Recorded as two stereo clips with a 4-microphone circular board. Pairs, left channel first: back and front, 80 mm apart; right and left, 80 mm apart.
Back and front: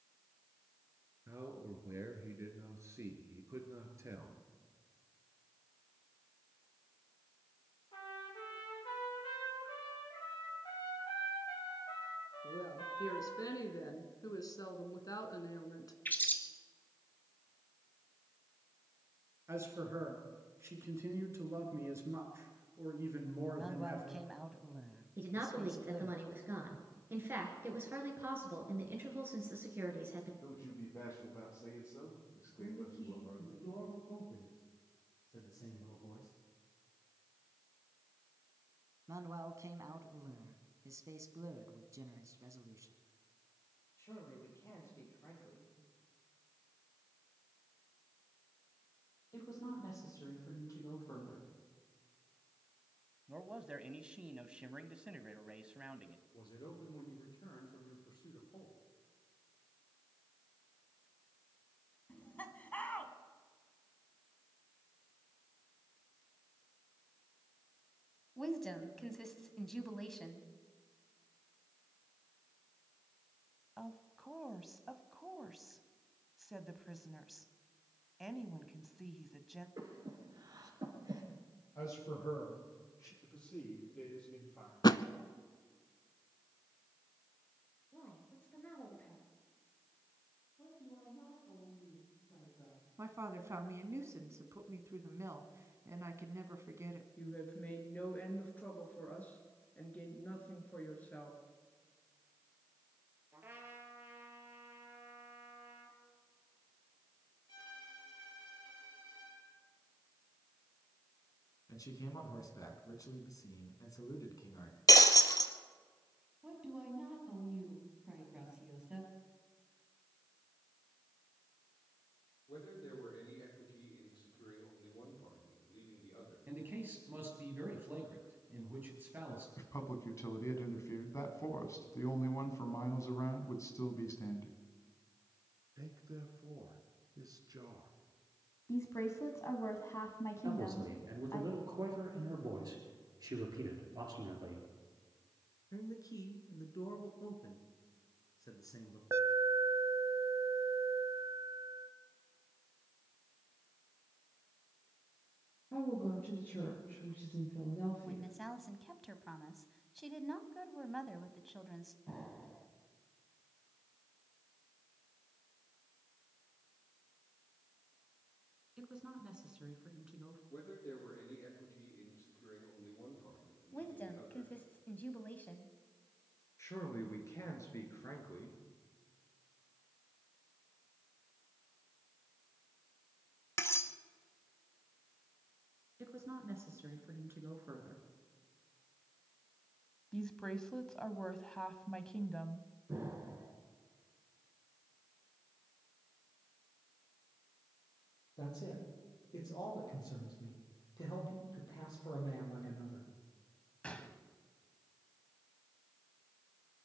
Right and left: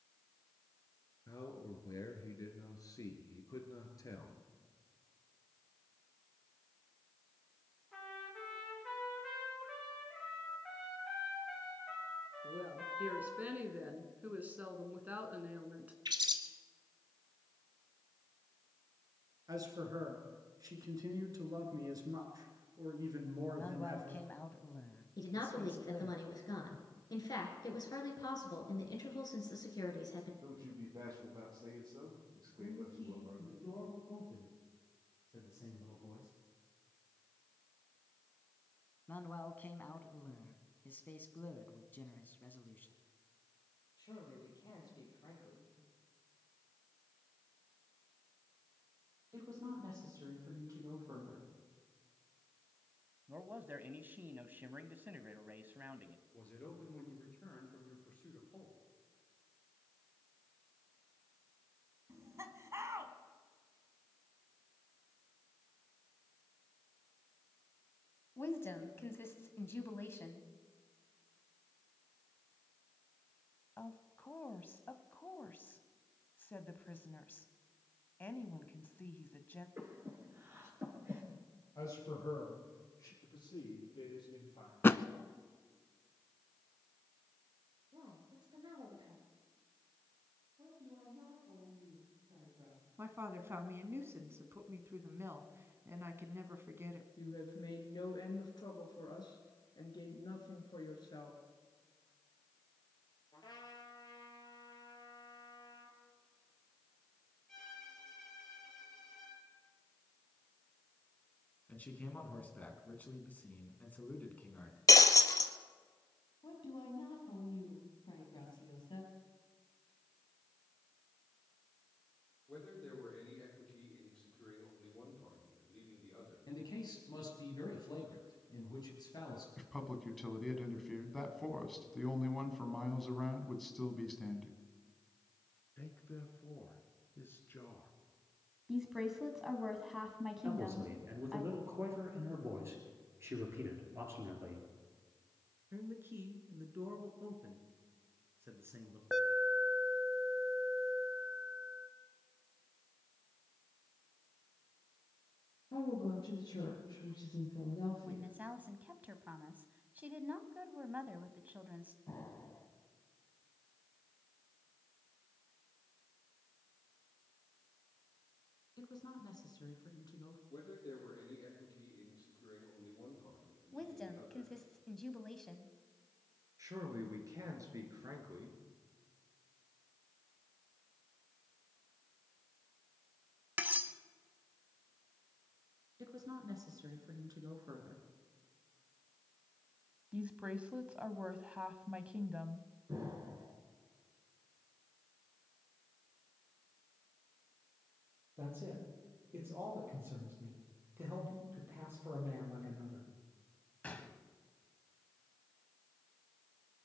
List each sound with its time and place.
1.3 s a man speaking: 50° right, 3 m
7.9 s a trumpet: straight behind, 8 m
12.4 s a woman speaking: 155° left, 2 m
16.1 s a bird: 115° left, 1.2 m
19.5 s a man speaking: 55° left, 3 m
23.6 s a man speaking: 75° right, 1.0 m
25.2 s a woman speaking: 60° right, 4 m
30.4 s a man speaking: 130° left, 6 m
32.6 s a man speaking: 145° right, 5.5 m
39.1 s a man speaking: 30° right, 1.4 m
44.0 s a man speaking: 125° right, 6 m
49.3 s a woman speaking: 135° left, 8.5 m
53.3 s a man speaking: 65° left, 1.0 m
56.3 s a man speaking: 160° right, 4 m
62.1 s laughter: 120° left, 1.8 m
68.4 s a woman speaking: 100° right, 1.6 m
73.8 s a woman speaking: 85° right, 1.0 m
79.8 s breathing: 35° left, 4 m
81.8 s a man speaking: 135° right, 7 m
83.2 s a man speaking: 105° right, 7.5 m
84.8 s a thud: 150° right, 0.5 m
87.9 s a woman speaking: 110° left, 4.5 m
90.6 s a woman speaking: 130° left, 8 m
93.0 s a woman speaking: 40° left, 1.6 m
97.2 s a woman speaking: 110° right, 4 m
103.3 s a trumpet: 65° right, 3 m
107.5 s a violin: 175° right, 5.5 m
111.7 s a man speaking: 155° right, 2.5 m
114.9 s breaking glass: 135° right, 1.5 m
116.4 s a woman speaking: 75° right, 5.5 m
122.5 s a man speaking: 170° right, 9.5 m
126.5 s a man speaking: 60° right, 5 m
129.6 s a man speaking: straight behind, 1.9 m
135.8 s a man speaking: 30° right, 2.5 m
138.7 s a woman speaking: 170° left, 1.3 m
140.4 s a man speaking: 35° left, 4.5 m
145.7 s a man speaking: 145° left, 2.5 m
149.1 s an alarm: 10° left, 0.8 m
155.7 s a woman speaking: 110° right, 4 m
158.0 s a woman speaking: 95° left, 1.0 m
162.1 s an explosion: 95° right, 1.8 m
168.8 s a woman speaking: 75° right, 2.5 m
170.5 s a man speaking: 130° right, 7.5 m
173.7 s a woman speaking: 170° right, 1.0 m
176.6 s a man speaking: 130° left, 3 m
183.6 s cutlery clinking: 145° left, 0.8 m
186.0 s a woman speaking: 55° left, 3 m
190.1 s a woman speaking: 120° left, 0.9 m
192.9 s an explosion: 55° left, 2.5 m
198.4 s a man speaking: 150° left, 6.5 m
203.8 s a gunshot: 130° right, 1.3 m